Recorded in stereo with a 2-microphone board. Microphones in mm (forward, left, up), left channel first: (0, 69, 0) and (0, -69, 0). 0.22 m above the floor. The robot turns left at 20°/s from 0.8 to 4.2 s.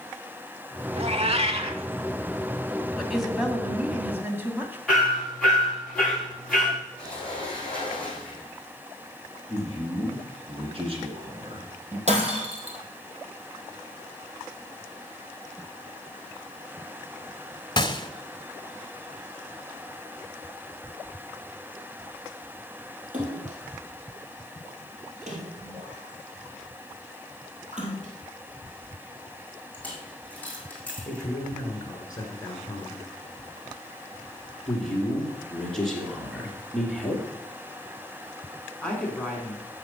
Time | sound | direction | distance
1.0 | a cat meowing | 50° right (ahead or behind) | 0.7 m
3.0 | a woman speaking | centre (ahead or behind) | 1.4 m
4.9 | hammering | centre (ahead or behind) | 7 m
7.0 | a sliding door | 10° left (ahead or behind) | 3.5 m
9.5 | a man speaking | 40° right (ahead or behind) | 3 m
12.1 | breaking glass | 50° right (ahead or behind) | 2.5 m
17.8 | a gunshot | 30° left (ahead or behind) | 0.6 m
23.1 | a splash | 60° right (ahead or behind) | 2.5 m
29.7 | a dropped coin | 10° left (ahead or behind) | 3 m
31.1 | a man speaking | 25° left (ahead or behind) | 2.5 m
34.7 | a man speaking | 5° left (ahead or behind) | 3 m
38.8 | a man speaking | 10° left (ahead or behind) | 2.5 m